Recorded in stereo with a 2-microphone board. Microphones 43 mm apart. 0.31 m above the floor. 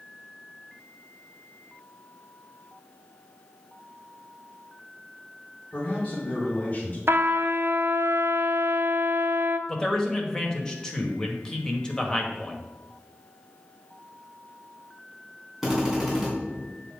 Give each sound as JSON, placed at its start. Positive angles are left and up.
{"t": 5.7, "sound": "a man speaking", "side_deg": 35, "distance_m": 3.0}
{"t": 7.1, "sound": "a trumpet", "side_deg": -70, "distance_m": 0.5}
{"t": 9.7, "sound": "a man speaking", "side_deg": 20, "distance_m": 1.2}
{"t": 15.6, "sound": "a drill", "side_deg": 0, "distance_m": 3.0}